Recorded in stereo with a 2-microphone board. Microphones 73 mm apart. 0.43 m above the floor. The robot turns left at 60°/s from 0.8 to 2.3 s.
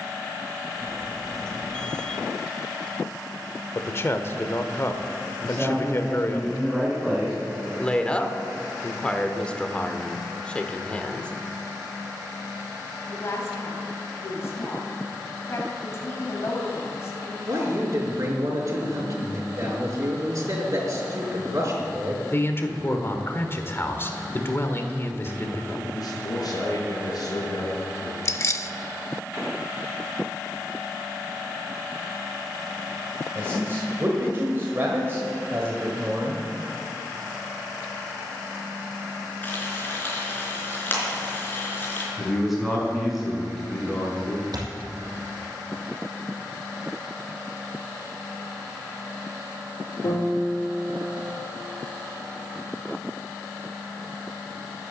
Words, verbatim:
But the chance did not come, and she became very unpleasant. Laid up? Inquired Mister Harmon, shaking hands. The last one, really small, practically tamed the lower ones. Why you didn't bring one or two hunting men down with you instead of that stupid Russian boy? They entered poor Von Cratchit's house, the dwelling he had visited with them. His foresight never served out. Wood pigeons, rabbits, hazarded Nora. He was not easy to be gone to.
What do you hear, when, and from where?
3.8 s a man speaking: 35° left (ahead or behind), 1.0 m
5.4 s a man speaking: 5° right (ahead or behind), 4 m
7.8 s a woman speaking: 15° left (ahead or behind), 1.1 m
13.1 s a woman speaking: 35° left (ahead or behind), 3 m
17.5 s a man speaking: 50° right (ahead or behind), 4.5 m
22.3 s a man speaking: 35° left (ahead or behind), 1.4 m
25.9 s a man speaking: 60° left (ahead or behind), 5 m
28.2 s keys jangling: 45° left (ahead or behind), 0.6 m
33.4 s a man speaking: 35° right (ahead or behind), 2 m
39.4 s frying: 25° left (ahead or behind), 4 m
42.2 s a man speaking: 5° right (ahead or behind), 5.5 m
44.5 s a thud: 65° right (ahead or behind), 6 m
50.0 s a guitar: 55° left (ahead or behind), 5.5 m